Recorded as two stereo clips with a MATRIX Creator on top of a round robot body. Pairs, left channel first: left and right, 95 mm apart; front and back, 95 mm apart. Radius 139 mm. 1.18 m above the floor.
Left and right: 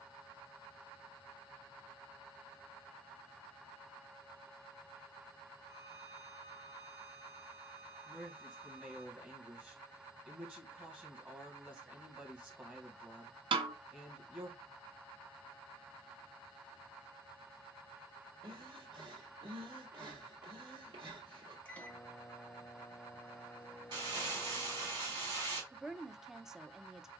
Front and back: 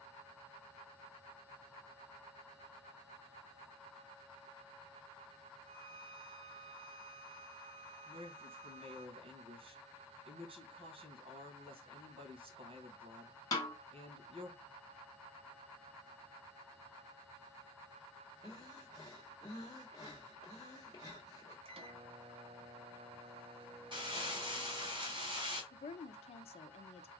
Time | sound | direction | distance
5.6 | a violin | 155° right | 1.2 m
8.1 | a man speaking | 170° right | 2.0 m
13.5 | a snare drum | 55° right | 0.9 m
18.4 | breathing | 55° right | 1.0 m
21.6 | a microwave | 165° left | 1.0 m
23.9 | crumpling | 135° right | 1.8 m
25.7 | a woman speaking | 5° right | 0.6 m